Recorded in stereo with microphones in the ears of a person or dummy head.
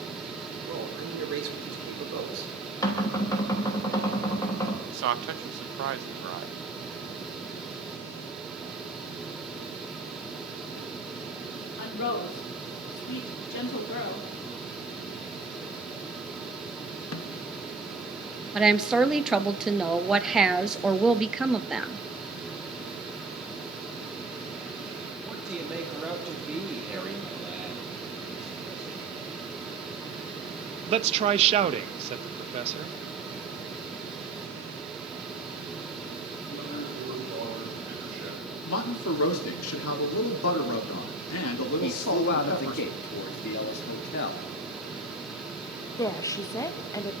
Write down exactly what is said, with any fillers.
Oh, I need to race with these paper boats. Sock touches surprising ride. And Rose, sweet, gentle girl. But I am sorely troubled to know what has or will become of them. What do you make her out to be, Harry, my lad? Let's try shouting, said the professor. Mutton for roasting should have a little butter rubbed on and a little he salt flew out of the gate towards the Ellis Hotel. There, she said, and it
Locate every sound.
0.7 s a man speaking: 75° right (ahead or behind), 4.5 m
2.8 s knocking: 15° left (ahead or behind), 3 m
4.9 s a man speaking: 70° right (ahead or behind), 0.7 m
11.8 s a woman speaking: 65° left (ahead or behind), 1.4 m
17.1 s a snare drum: 75° left (ahead or behind), 0.7 m
18.5 s a woman speaking: 5° right (ahead or behind), 0.6 m
25.2 s a man speaking: 10° right (ahead or behind), 1.6 m
30.9 s a man speaking: 40° right (ahead or behind), 0.6 m
36.5 s a man speaking: 55° right (ahead or behind), 5.5 m
38.6 s a man speaking: 80° left, 1.4 m
41.8 s a man speaking: 60° left (ahead or behind), 1.3 m
46.0 s a woman speaking: 20° left (ahead or behind), 0.8 m